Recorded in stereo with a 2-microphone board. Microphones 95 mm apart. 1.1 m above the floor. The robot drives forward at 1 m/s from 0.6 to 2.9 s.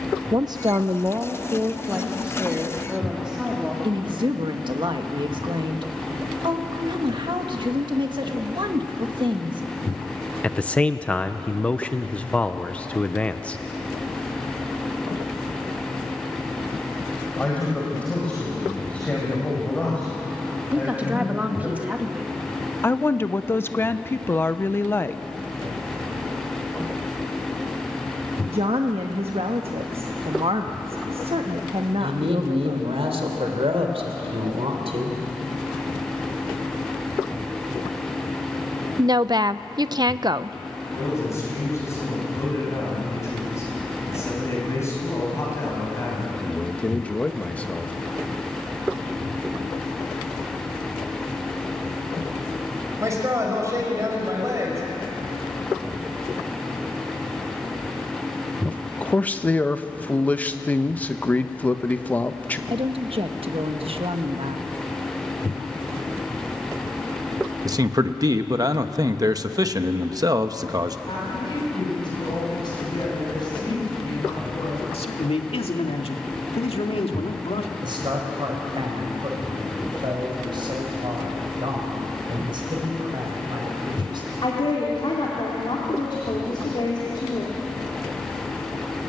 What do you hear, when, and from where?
0.3 s a woman speaking: 45° right (ahead or behind), 0.6 m; by 3.7 s 10° right (ahead or behind), 2.5 m
3.8 s a woman speaking: 55° right (ahead or behind), 1.8 m
10.4 s a man speaking: 15° left (ahead or behind), 0.6 m
17.4 s a man speaking: 15° left (ahead or behind), 5 m
20.7 s a woman speaking: 15° right (ahead or behind), 1.9 m
22.8 s a woman speaking: 25° left (ahead or behind), 0.7 m
28.5 s a woman speaking: 90° right, 1.1 m
32.0 s a man speaking: 80° right, 3 m
39.0 s a woman speaking: 45° right (ahead or behind), 0.6 m
40.9 s a man speaking: 30° left (ahead or behind), 8.5 m
46.3 s a man speaking: 15° left (ahead or behind), 1.3 m
53.0 s a man speaking: 35° right (ahead or behind), 5 m
58.6 s a man speaking: 15° left (ahead or behind), 1.1 m
62.7 s a woman speaking: 75° right (ahead or behind), 1.4 m
67.7 s a man speaking: 40° right (ahead or behind), 1.0 m
71.1 s a woman speaking: 50° left (ahead or behind), 10 m
74.9 s a man speaking: 90° left, 1.9 m
77.8 s a man speaking: 55° right (ahead or behind), 6 m
84.4 s a woman speaking: 55° left (ahead or behind), 3.5 m